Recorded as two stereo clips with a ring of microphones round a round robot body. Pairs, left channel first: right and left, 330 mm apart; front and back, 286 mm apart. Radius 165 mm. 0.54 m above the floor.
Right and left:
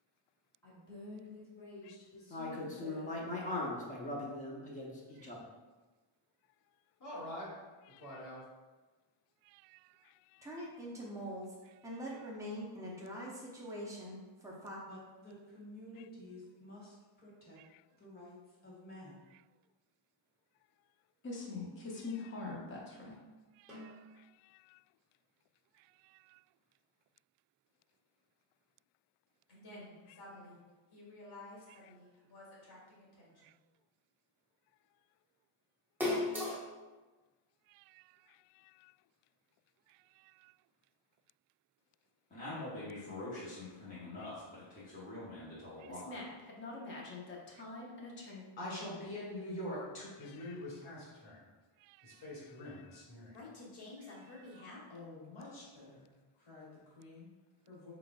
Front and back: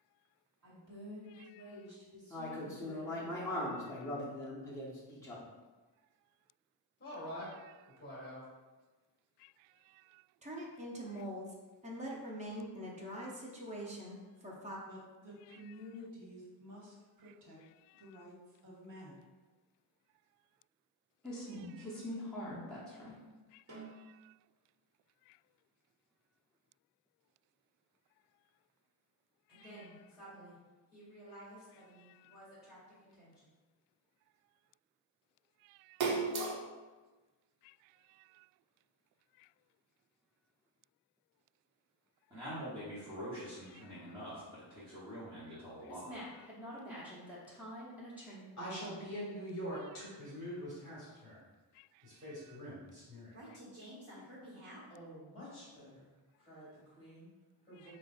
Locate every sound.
0.6 s a woman speaking: straight behind, 1.7 m; by 3.3 s 90° right, 1.6 m
2.3 s a man speaking: 65° right, 0.6 m
7.0 s a man speaking: 60° right, 1.3 m
10.4 s a woman speaking: 160° left, 0.6 m
14.9 s a woman speaking: 155° right, 1.3 m
21.2 s a woman speaking: 85° right, 0.7 m
23.7 s a snare drum: straight behind, 1.6 m
29.5 s a woman speaking: 90° right, 1.9 m
36.0 s a splash: 175° left, 0.6 m
42.3 s a man speaking: 125° right, 1.0 m
45.9 s a woman speaking: 100° right, 0.7 m
48.6 s a woman speaking: 35° right, 1.9 m
50.2 s a man speaking: 115° right, 1.5 m
53.3 s a woman speaking: 125° right, 1.2 m
54.9 s a woman speaking: 75° right, 2.0 m